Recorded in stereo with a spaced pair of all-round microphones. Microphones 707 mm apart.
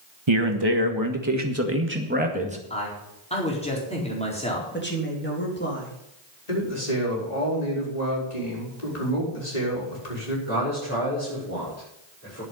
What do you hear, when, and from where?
0.3 s a man speaking: 45° right (ahead or behind), 1.6 m; by 2.6 s 10° right (ahead or behind), 2 m
2.7 s a man speaking: 10° left (ahead or behind), 4.5 m
4.7 s a woman speaking: 15° left (ahead or behind), 3.5 m
6.5 s a man speaking: 75° left (ahead or behind), 4.5 m
10.5 s a man speaking: 20° left (ahead or behind), 5.5 m